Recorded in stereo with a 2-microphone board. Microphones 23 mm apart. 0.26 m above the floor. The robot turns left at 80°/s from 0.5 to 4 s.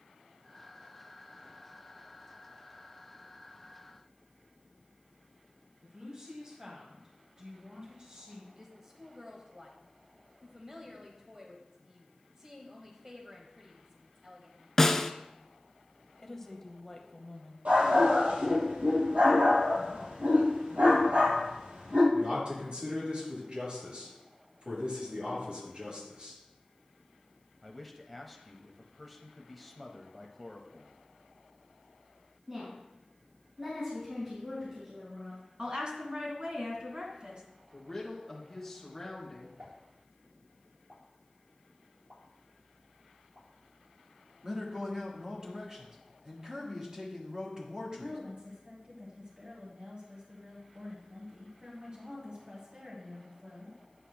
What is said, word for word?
If Lucy is found, do you want her to see? It is the schoolgirl's delight, who familiarly toy with its beauty, seeing only favor and prettiness in its elegant manner. It is a delightful moment. We ought to consider this with justice, for this is the office of justice. I wish to ask you if a person could be smothered by chloroform. Nay, let us return to your particular world. I'll ask them right away after breakfast. The riddle of his surrounding. Men are going out in all directions, and Kirby is taking the road to Wartree. No one suspected that his barrel of nails was the real Fort of Plenty, from which all this prosperity overflowed.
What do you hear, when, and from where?
5.8 s a woman speaking: 35° right (ahead or behind), 1.4 m
8.6 s a woman speaking: 20° right (ahead or behind), 1.0 m
14.8 s a snare drum: 15° left (ahead or behind), 0.5 m
16.2 s a woman speaking: 20° left (ahead or behind), 0.9 m
17.6 s a dog barking: 75° right (ahead or behind), 3 m
22.1 s a man speaking: 45° right (ahead or behind), 4.5 m
27.6 s a man speaking: 5° left (ahead or behind), 1.1 m
32.5 s a woman speaking: 20° right (ahead or behind), 3 m
35.6 s a woman speaking: 45° right (ahead or behind), 2 m
37.7 s a woman speaking: 15° left (ahead or behind), 3 m
39.6 s a pop: 85° right, 4 m
44.4 s a man speaking: 30° right (ahead or behind), 1.6 m
47.9 s a woman speaking: 45° right (ahead or behind), 1.5 m